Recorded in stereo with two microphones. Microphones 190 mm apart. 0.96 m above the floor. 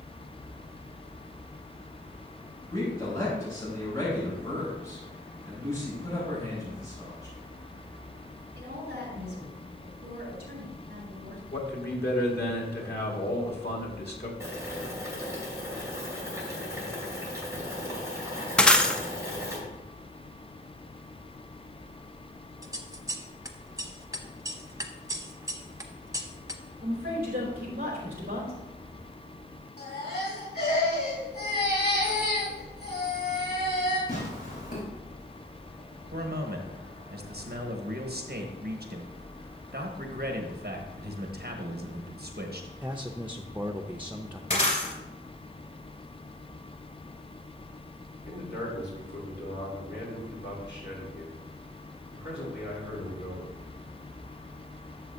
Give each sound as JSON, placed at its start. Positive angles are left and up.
{"t": 2.7, "sound": "a man speaking", "side_deg": 15, "distance_m": 4.5}
{"t": 8.6, "sound": "a woman speaking", "side_deg": -60, "distance_m": 3.5}
{"t": 11.5, "sound": "a man speaking", "side_deg": 60, "distance_m": 1.9}
{"t": 14.4, "sound": "boiling", "side_deg": -15, "distance_m": 2.5}
{"t": 18.6, "sound": "breaking glass", "side_deg": 5, "distance_m": 0.7}
{"t": 22.6, "sound": "scissors", "side_deg": -15, "distance_m": 0.8}
{"t": 26.8, "sound": "a woman speaking", "side_deg": -50, "distance_m": 4.0}
{"t": 29.8, "sound": "a baby crying", "side_deg": 55, "distance_m": 3.0}
{"t": 34.1, "sound": "tearing paper", "side_deg": 50, "distance_m": 3.5}
{"t": 36.1, "sound": "a man speaking", "side_deg": -55, "distance_m": 1.3}
{"t": 42.8, "sound": "a man speaking", "side_deg": -10, "distance_m": 0.5}
{"t": 44.5, "sound": "breaking glass", "side_deg": 40, "distance_m": 2.5}
{"t": 48.3, "sound": "a man speaking", "side_deg": 70, "distance_m": 3.5}